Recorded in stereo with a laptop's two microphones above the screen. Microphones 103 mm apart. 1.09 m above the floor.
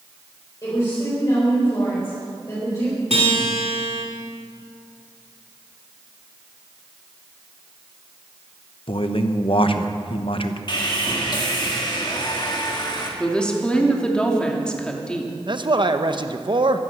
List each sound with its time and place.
0.6 s a woman speaking: 35° left (ahead or behind), 4.5 m
3.1 s a guitar: 80° right, 2.5 m
8.9 s a man speaking: 55° left (ahead or behind), 1.0 m
10.7 s sawing: 45° left (ahead or behind), 1.8 m
13.2 s a woman speaking: 10° left (ahead or behind), 2.5 m
15.5 s a man speaking: 50° right (ahead or behind), 1.0 m